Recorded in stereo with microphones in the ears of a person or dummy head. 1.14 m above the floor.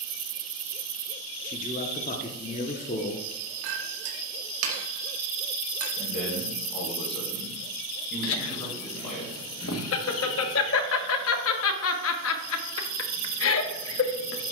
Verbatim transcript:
She drew out the bucket nearly full. And then, all of a sudden, he was interrupted by it.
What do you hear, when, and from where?
1.4 s a man speaking: 40° left (ahead or behind), 0.7 m
3.6 s a clink: 85° right, 1.7 m
6.0 s a man speaking: 40° left (ahead or behind), 2 m
8.2 s laughter: 75° left (ahead or behind), 1.1 m